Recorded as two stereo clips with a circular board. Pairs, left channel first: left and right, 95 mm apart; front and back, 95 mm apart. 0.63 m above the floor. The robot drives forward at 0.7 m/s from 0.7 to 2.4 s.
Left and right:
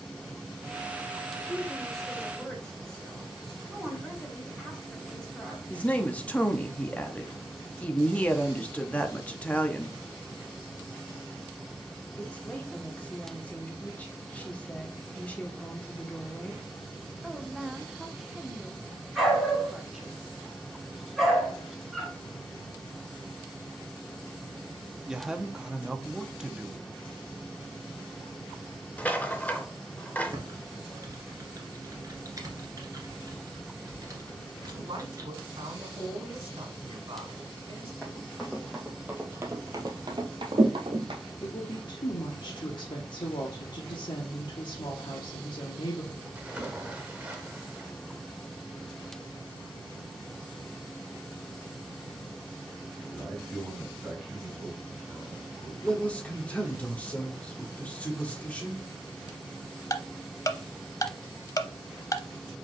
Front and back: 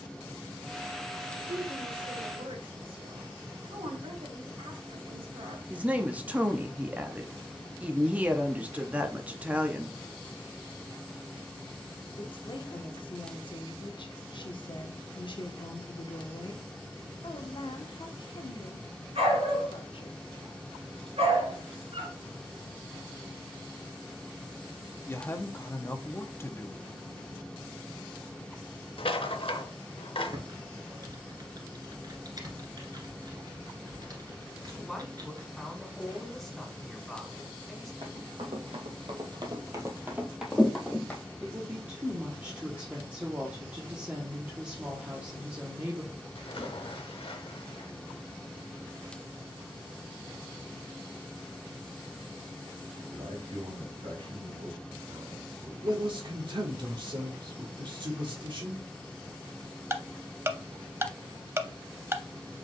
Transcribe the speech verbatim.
His name is Tony, he added. Even he had understood that much Italian. It's late for us to be on the same beach, she said, when she had gone to the doorway. Oh, ma'am, how can you? You haven't got enough work to do. Lightfoot found all the stuff in the box. It would be too much to expect Sir Walter to descend into a small house in his own neighborhood. Let us content ourselves with this superstition.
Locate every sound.
1.3 s a woman speaking: 170° left, 1.5 m; by 5.6 s 175° left, 2 m
5.7 s a woman speaking: 140° left, 0.6 m
12.2 s a woman speaking: 20° left, 1.1 m
17.2 s a woman speaking: 5° right, 1.0 m
19.1 s a dog barking: straight behind, 3 m
25.1 s a man speaking: 20° right, 0.6 m
29.0 s a rattle: 15° left, 0.6 m
30.3 s typing on a keyboard: 140° right, 1.4 m
34.7 s a man speaking: 90° right, 1.8 m
38.0 s running footsteps: 175° left, 1.8 m; by 41.2 s 75° right, 1.5 m
41.4 s a woman speaking: 110° left, 1.0 m
46.4 s a splash: 15° right, 1.2 m
53.1 s a man speaking: straight behind, 3 m
55.8 s a man speaking: 165° left, 1.4 m
59.9 s ticking: 125° left, 0.5 m